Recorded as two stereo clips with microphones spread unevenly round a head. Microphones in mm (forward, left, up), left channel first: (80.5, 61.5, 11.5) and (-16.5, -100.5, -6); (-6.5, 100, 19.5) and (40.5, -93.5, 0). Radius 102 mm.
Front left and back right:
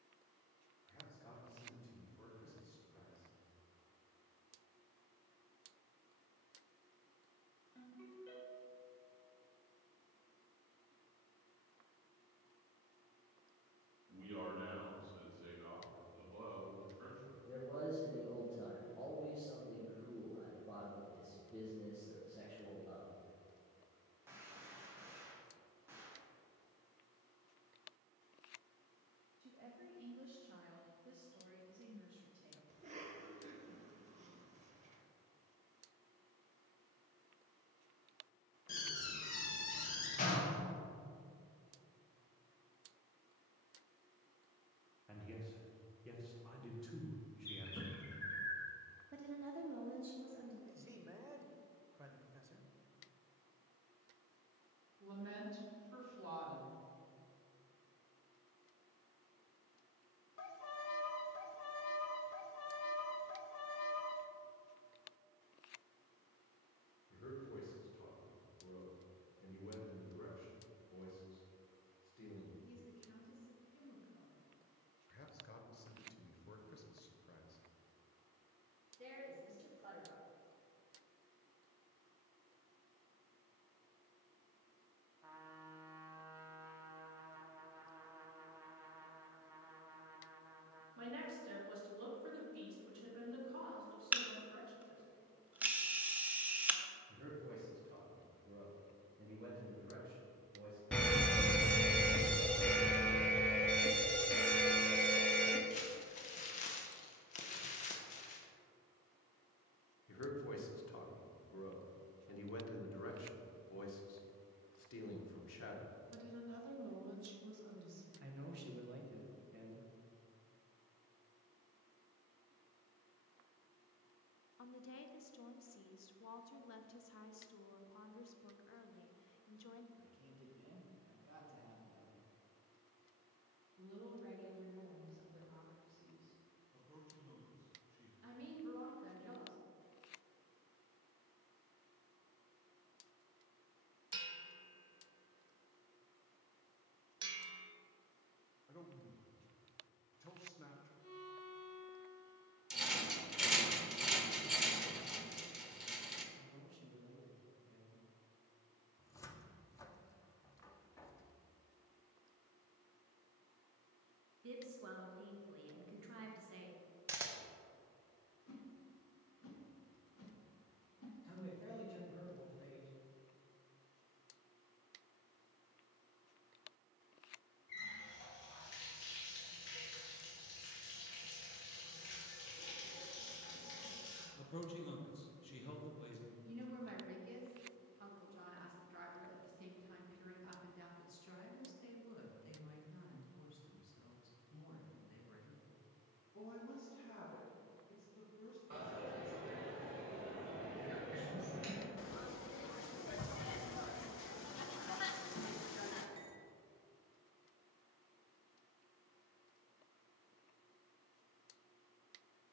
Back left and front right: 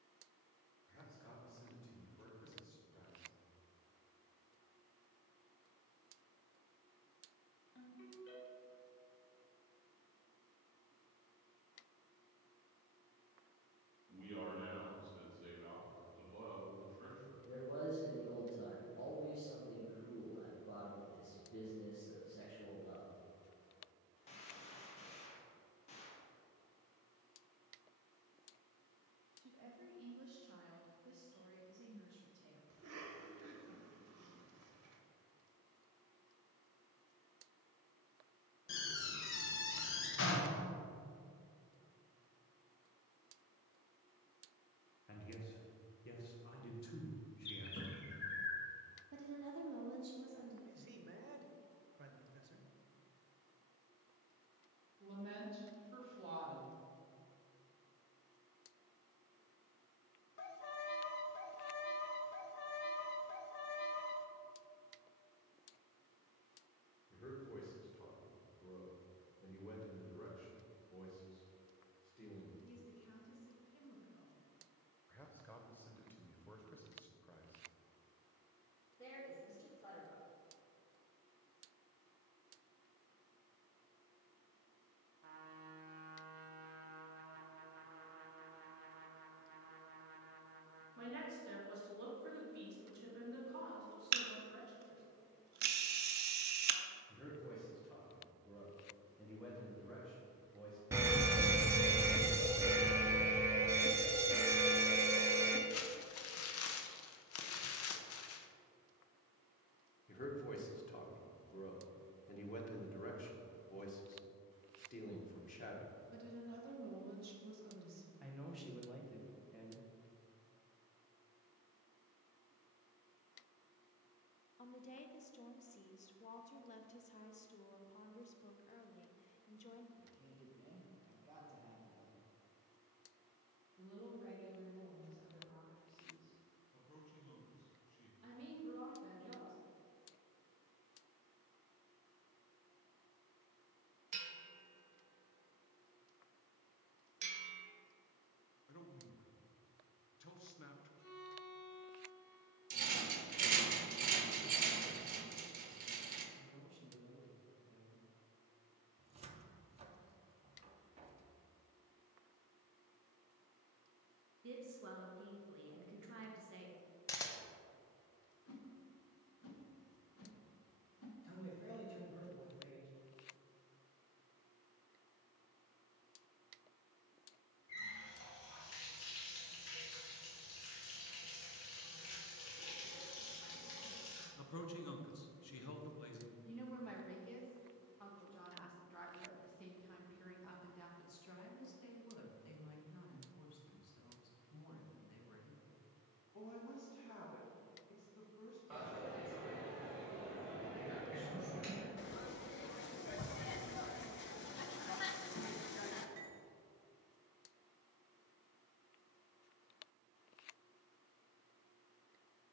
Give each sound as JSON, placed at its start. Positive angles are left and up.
{"t": 0.9, "sound": "a man speaking", "azimuth_deg": 140, "distance_m": 2.5}
{"t": 7.8, "sound": "a ringtone", "azimuth_deg": 135, "distance_m": 1.5}
{"t": 14.1, "sound": "a man speaking", "azimuth_deg": -130, "distance_m": 2.0}
{"t": 17.4, "sound": "a man speaking", "azimuth_deg": 145, "distance_m": 1.4}
{"t": 24.3, "sound": "a gunshot", "azimuth_deg": 165, "distance_m": 0.8}
{"t": 29.4, "sound": "a woman speaking", "azimuth_deg": -90, "distance_m": 0.9}
{"t": 32.7, "sound": "a cough", "azimuth_deg": -65, "distance_m": 1.2}
{"t": 38.7, "sound": "a door slam", "azimuth_deg": 105, "distance_m": 0.9}
{"t": 45.1, "sound": "a man speaking", "azimuth_deg": 150, "distance_m": 1.2}
{"t": 47.5, "sound": "a bird", "azimuth_deg": 135, "distance_m": 1.0}
{"t": 49.1, "sound": "a woman speaking", "azimuth_deg": -80, "distance_m": 0.9}
{"t": 50.6, "sound": "a man speaking", "azimuth_deg": -45, "distance_m": 0.9}
{"t": 55.0, "sound": "a woman speaking", "azimuth_deg": -140, "distance_m": 2.5}
{"t": 60.4, "sound": "a violin", "azimuth_deg": 65, "distance_m": 0.6}
{"t": 67.1, "sound": "a man speaking", "azimuth_deg": 50, "distance_m": 1.3}
{"t": 72.6, "sound": "a woman speaking", "azimuth_deg": 95, "distance_m": 2.0}
{"t": 75.1, "sound": "a man speaking", "azimuth_deg": 20, "distance_m": 1.0}
{"t": 79.0, "sound": "a woman speaking", "azimuth_deg": 180, "distance_m": 2.5}
{"t": 85.2, "sound": "a trumpet", "azimuth_deg": -50, "distance_m": 0.7}
{"t": 91.0, "sound": "a woman speaking", "azimuth_deg": -120, "distance_m": 2.5}
{"t": 94.1, "sound": "a camera shutter", "azimuth_deg": -35, "distance_m": 0.6}
{"t": 97.1, "sound": "a man speaking", "azimuth_deg": -170, "distance_m": 1.3}
{"t": 100.9, "sound": "a fire alarm", "azimuth_deg": -30, "distance_m": 0.8}
{"t": 105.7, "sound": "crumpling", "azimuth_deg": 115, "distance_m": 0.6}
{"t": 110.1, "sound": "a man speaking", "azimuth_deg": 50, "distance_m": 1.2}
{"t": 116.1, "sound": "a woman speaking", "azimuth_deg": -125, "distance_m": 1.2}
{"t": 118.2, "sound": "a man speaking", "azimuth_deg": -165, "distance_m": 1.0}
{"t": 124.6, "sound": "a woman speaking", "azimuth_deg": 50, "distance_m": 0.6}
{"t": 130.0, "sound": "a man speaking", "azimuth_deg": -150, "distance_m": 1.5}
{"t": 133.8, "sound": "a woman speaking", "azimuth_deg": -170, "distance_m": 1.6}
{"t": 136.7, "sound": "a man speaking", "azimuth_deg": 160, "distance_m": 1.4}
{"t": 138.2, "sound": "a woman speaking", "azimuth_deg": -135, "distance_m": 2.0}
{"t": 144.1, "sound": "a bell", "azimuth_deg": -75, "distance_m": 0.7}
{"t": 148.7, "sound": "a man speaking", "azimuth_deg": 140, "distance_m": 0.7}
{"t": 151.0, "sound": "a violin", "azimuth_deg": 105, "distance_m": 1.3}
{"t": 152.7, "sound": "a rattle", "azimuth_deg": -35, "distance_m": 0.8}
{"t": 156.3, "sound": "a man speaking", "azimuth_deg": -110, "distance_m": 1.7}
{"t": 159.0, "sound": "a cupboard door", "azimuth_deg": -15, "distance_m": 0.5}
{"t": 164.4, "sound": "a woman speaking", "azimuth_deg": -110, "distance_m": 1.0}
{"t": 167.1, "sound": "a camera shutter", "azimuth_deg": 160, "distance_m": 0.6}
{"t": 168.5, "sound": "a whoosh", "azimuth_deg": 90, "distance_m": 1.0}
{"t": 171.2, "sound": "a man speaking", "azimuth_deg": 130, "distance_m": 2.5}
{"t": 177.7, "sound": "a running tap", "azimuth_deg": 90, "distance_m": 1.5}
{"t": 184.4, "sound": "a man speaking", "azimuth_deg": 125, "distance_m": 0.8}
{"t": 186.4, "sound": "a woman speaking", "azimuth_deg": -170, "distance_m": 1.4}
{"t": 191.0, "sound": "a woman speaking", "azimuth_deg": 90, "distance_m": 1.4}
{"t": 196.3, "sound": "a woman speaking", "azimuth_deg": 95, "distance_m": 2.0}
{"t": 198.7, "sound": "a dropped coin", "azimuth_deg": -165, "distance_m": 2.5}
{"t": 202.0, "sound": "frying", "azimuth_deg": 75, "distance_m": 0.5}
{"t": 206.2, "sound": "cutlery clinking", "azimuth_deg": -60, "distance_m": 1.3}